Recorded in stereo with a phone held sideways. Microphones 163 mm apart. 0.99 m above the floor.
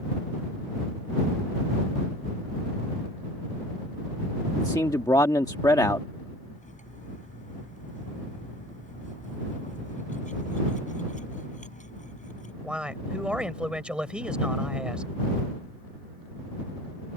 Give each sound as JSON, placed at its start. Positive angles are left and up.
{"t": 4.6, "sound": "a man speaking", "side_deg": 20}
{"t": 6.5, "sound": "cutlery clinking", "side_deg": 50}
{"t": 12.6, "sound": "a man speaking", "side_deg": -5}